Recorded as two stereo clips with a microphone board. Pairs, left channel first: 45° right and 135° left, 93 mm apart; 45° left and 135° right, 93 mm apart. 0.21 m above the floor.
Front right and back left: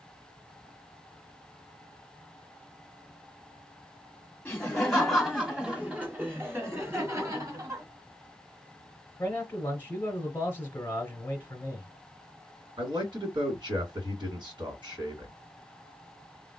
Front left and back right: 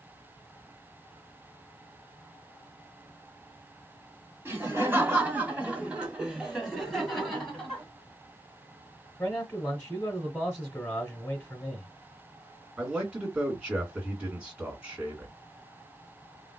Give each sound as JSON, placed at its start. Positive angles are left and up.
{"t": 4.5, "sound": "laughter", "azimuth_deg": -110, "distance_m": 1.6}
{"t": 9.2, "sound": "a man speaking", "azimuth_deg": -15, "distance_m": 1.0}
{"t": 12.8, "sound": "a man speaking", "azimuth_deg": 145, "distance_m": 2.5}